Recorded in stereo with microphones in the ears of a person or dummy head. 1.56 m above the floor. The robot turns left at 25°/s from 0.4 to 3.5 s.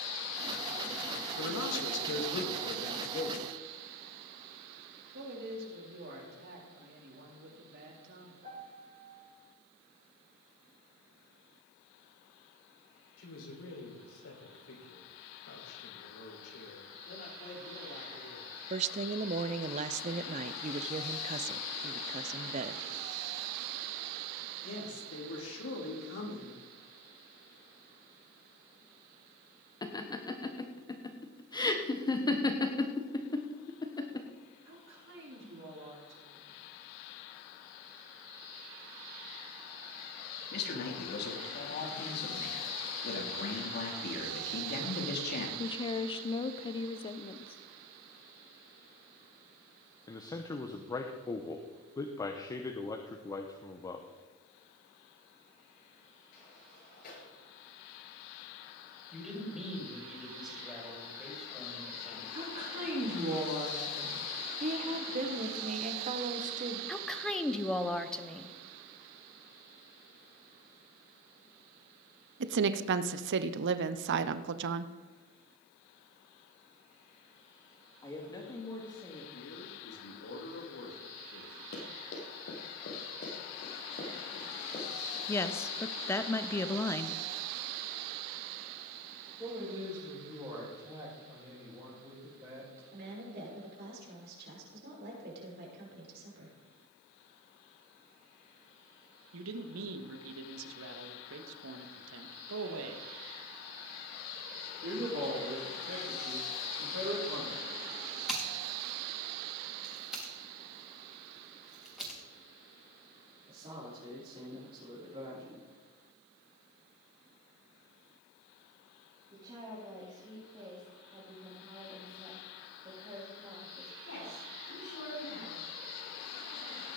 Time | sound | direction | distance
1.4 | a man speaking | 85° left | 2.0 m
5.1 | a man speaking | 65° right (ahead or behind) | 3 m
8.4 | a piano | 50° right (ahead or behind) | 5 m
13.2 | a man speaking | 80° left | 4.5 m
17.1 | a man speaking | 50° left (ahead or behind) | 5 m
18.7 | a woman speaking | 45° right (ahead or behind) | 0.6 m
24.6 | a woman speaking | 90° left | 3.5 m
29.8 | laughter | 25° left (ahead or behind) | 1.1 m
34.6 | a woman speaking | 65° right (ahead or behind) | 4 m
40.5 | a man speaking | 55° left (ahead or behind) | 3 m
45.6 | a woman speaking | 30° left (ahead or behind) | 0.6 m
50.1 | a man speaking | 20° left (ahead or behind) | 0.8 m
56.3 | a sliding door | 50° left (ahead or behind) | 7 m
59.1 | a man speaking | 5° right (ahead or behind) | 6.5 m
62.3 | a woman speaking | 45° right (ahead or behind) | 3.5 m
64.6 | a woman speaking | 40° right (ahead or behind) | 1.4 m
66.9 | a woman speaking | centre (ahead or behind) | 0.9 m
72.4 | a woman speaking | 60° right (ahead or behind) | 0.6 m
78.0 | a woman speaking | 25° left (ahead or behind) | 2.5 m
79.3 | a man speaking | 80° left | 3.5 m
81.7 | running footsteps | 60° left (ahead or behind) | 3.5 m
85.3 | a woman speaking | 10° left (ahead or behind) | 0.6 m
89.4 | a man speaking | 20° right (ahead or behind) | 5.5 m
92.9 | a woman speaking | 60° right (ahead or behind) | 5.5 m
99.3 | a man speaking | 80° right | 1.7 m
104.8 | a man speaking | 55° right (ahead or behind) | 3.5 m
108.3 | scissors | centre (ahead or behind) | 2.5 m
113.5 | a man speaking | 40° right (ahead or behind) | 4.5 m
119.3 | a woman speaking | 25° right (ahead or behind) | 3.5 m
124.0 | a woman speaking | 90° left | 6.5 m